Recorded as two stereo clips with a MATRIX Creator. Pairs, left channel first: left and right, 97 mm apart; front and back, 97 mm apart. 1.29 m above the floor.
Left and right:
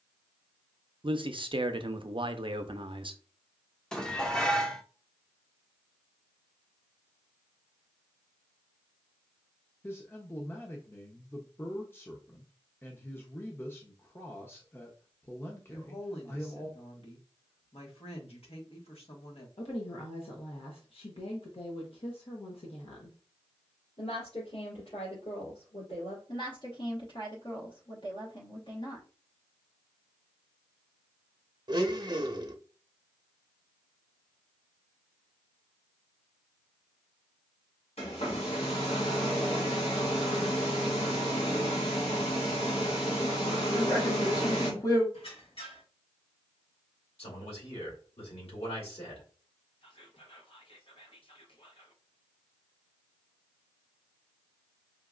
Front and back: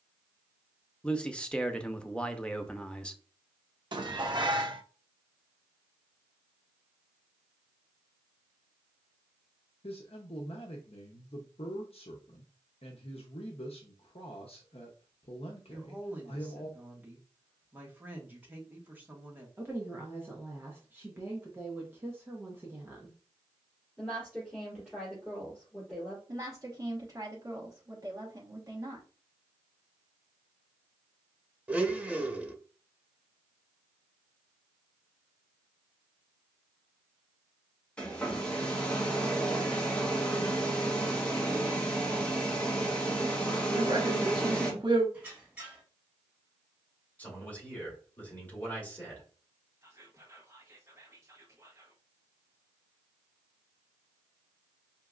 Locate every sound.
1.0 s a man speaking: 75° right, 0.5 m
3.9 s dishes clattering: 170° left, 0.6 m
9.8 s a man speaking: 20° left, 0.6 m
15.7 s a woman speaking: 110° left, 1.4 m
19.6 s a woman speaking: 110° left, 0.9 m
24.0 s a woman speaking: 80° left, 3 m
26.3 s a woman speaking: 125° left, 1.1 m
31.7 s a blender: 105° right, 0.6 m
38.0 s a hair dryer: 80° left, 1.3 m
43.7 s a man speaking: 140° left, 1.2 m
45.1 s a squeak: 105° left, 2.5 m
47.2 s a man speaking: 75° left, 2.5 m
49.8 s whispering: 120° left, 1.2 m